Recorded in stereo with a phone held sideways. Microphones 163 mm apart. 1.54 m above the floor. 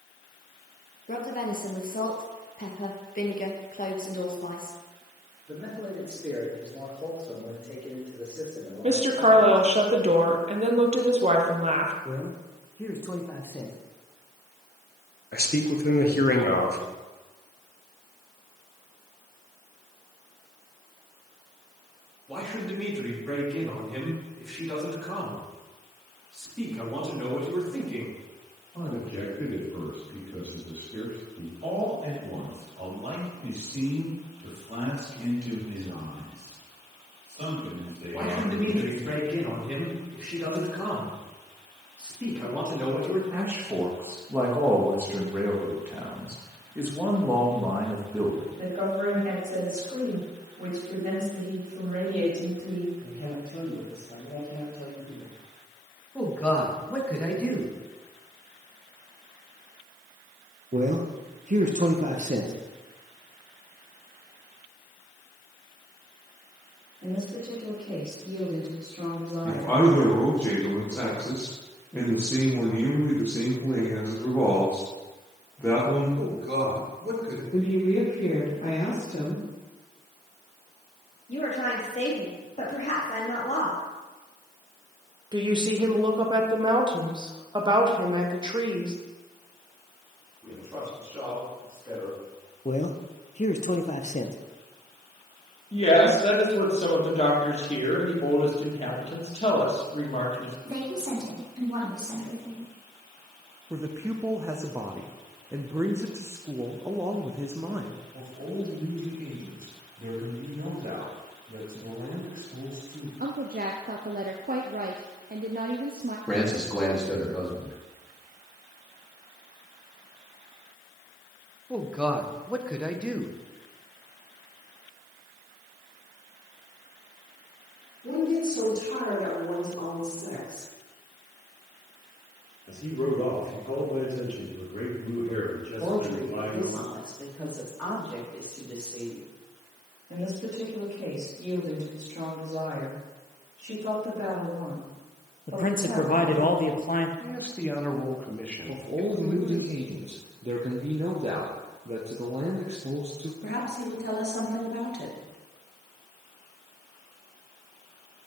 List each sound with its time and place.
1.1 s a woman speaking: 55° left (ahead or behind), 1.3 m
5.5 s a man speaking: 10° right (ahead or behind), 4 m
8.8 s a woman speaking: 40° right (ahead or behind), 1.0 m
12.1 s a man speaking: 15° left (ahead or behind), 1.0 m
15.3 s a man speaking: 70° left (ahead or behind), 1.0 m
22.3 s a man speaking: 5° left (ahead or behind), 3.5 m
28.7 s a man speaking: 35° left (ahead or behind), 4 m
31.6 s a man speaking: 45° right (ahead or behind), 3.5 m
38.1 s a man speaking: 10° right (ahead or behind), 3.5 m
43.3 s a man speaking: 10° right (ahead or behind), 1.5 m
48.6 s a woman speaking: 45° right (ahead or behind), 3.5 m
53.0 s a man speaking: 60° left (ahead or behind), 2 m
56.1 s a man speaking: 5° left (ahead or behind), 1.8 m
60.7 s a man speaking: 45° right (ahead or behind), 0.8 m
67.0 s a woman speaking: 40° right (ahead or behind), 3.5 m
69.4 s a man speaking: 10° left (ahead or behind), 1.5 m
76.2 s a man speaking: 80° right, 2 m
77.5 s a woman speaking: 45° left (ahead or behind), 1.7 m
81.3 s a woman speaking: 40° left (ahead or behind), 3 m
85.3 s a woman speaking: 30° right (ahead or behind), 1.2 m
90.4 s a man speaking: 15° right (ahead or behind), 3.5 m
92.7 s a man speaking: 45° left (ahead or behind), 0.6 m
95.7 s a woman speaking: 40° left (ahead or behind), 1.8 m
100.7 s a woman speaking: 25° right (ahead or behind), 3 m
103.7 s a man speaking: 15° right (ahead or behind), 0.6 m
108.1 s a man speaking: 55° right (ahead or behind), 3 m
113.2 s a woman speaking: 60° right (ahead or behind), 0.5 m
116.3 s a man speaking: 5° left (ahead or behind), 1.5 m
121.7 s a man speaking: 5° right (ahead or behind), 0.8 m
128.0 s a woman speaking: 60° left (ahead or behind), 3 m
132.7 s a man speaking: 50° left (ahead or behind), 2.5 m
135.8 s a woman speaking: 5° left (ahead or behind), 3 m
140.1 s a woman speaking: 45° right (ahead or behind), 3 m
145.5 s a man speaking: 55° left (ahead or behind), 0.8 m
147.2 s a man speaking: 5° left (ahead or behind), 1.1 m
148.7 s a man speaking: 40° right (ahead or behind), 0.8 m
153.4 s a woman speaking: 85° left, 1.6 m